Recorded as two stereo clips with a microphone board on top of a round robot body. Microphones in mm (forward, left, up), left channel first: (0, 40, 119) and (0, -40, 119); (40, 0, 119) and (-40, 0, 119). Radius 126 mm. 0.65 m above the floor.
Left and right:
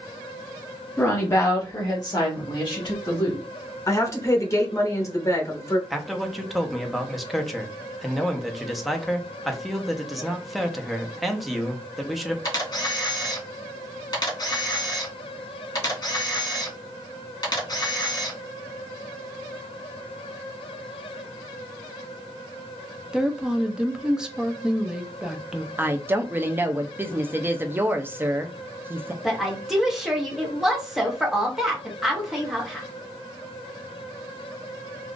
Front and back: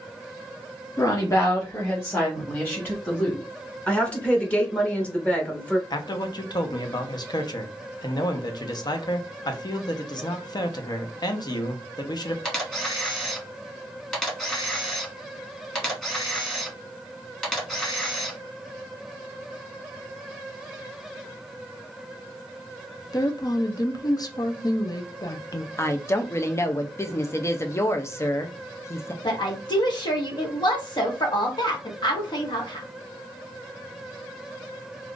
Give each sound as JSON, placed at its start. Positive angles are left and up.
{"t": 1.0, "sound": "a woman speaking", "azimuth_deg": 25, "distance_m": 0.8}
{"t": 3.9, "sound": "a woman speaking", "azimuth_deg": 70, "distance_m": 1.0}
{"t": 5.9, "sound": "a man speaking", "azimuth_deg": 0, "distance_m": 0.8}
{"t": 12.4, "sound": "a camera shutter", "azimuth_deg": 80, "distance_m": 1.6}
{"t": 23.1, "sound": "a woman speaking", "azimuth_deg": -10, "distance_m": 0.6}
{"t": 25.8, "sound": "a woman speaking", "azimuth_deg": -40, "distance_m": 0.6}
{"t": 29.2, "sound": "a woman speaking", "azimuth_deg": -5, "distance_m": 1.4}